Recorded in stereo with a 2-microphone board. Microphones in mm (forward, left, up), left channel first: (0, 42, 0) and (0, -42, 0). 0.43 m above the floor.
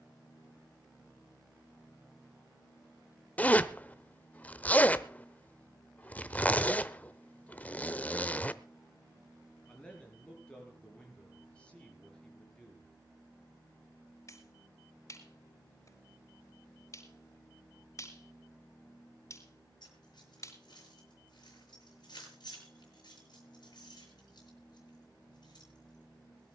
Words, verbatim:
Aladdin looked out of the window to see what he would do.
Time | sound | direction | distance
3.4 | a zipper | 20° left (ahead or behind) | 0.8 m
9.7 | a man speaking | 10° left (ahead or behind) | 7 m
14.3 | a finger snap | 45° left (ahead or behind) | 5.5 m
19.8 | keys jangling | 65° left (ahead or behind) | 6.5 m